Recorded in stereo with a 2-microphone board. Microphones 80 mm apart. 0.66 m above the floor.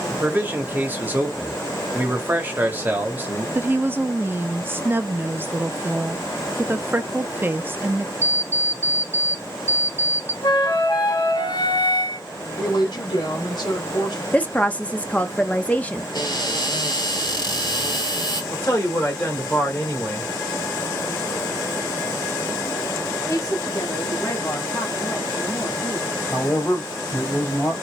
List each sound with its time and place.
0.1 s a man speaking: 25° right (ahead or behind), 1.4 m
3.5 s a woman speaking: 25° right (ahead or behind), 0.5 m
8.2 s an alarm clock: 30° left (ahead or behind), 1.2 m
10.4 s a flute: 75° left (ahead or behind), 1.1 m
12.6 s a woman speaking: 65° left (ahead or behind), 2.5 m
14.3 s a woman speaking: 20° left (ahead or behind), 0.7 m
16.1 s a cupboard door: 60° left (ahead or behind), 2.5 m
18.5 s a man speaking: 40° left (ahead or behind), 2.0 m
23.3 s a woman speaking: 40° left (ahead or behind), 1.7 m
26.3 s a man speaking: 35° left (ahead or behind), 2 m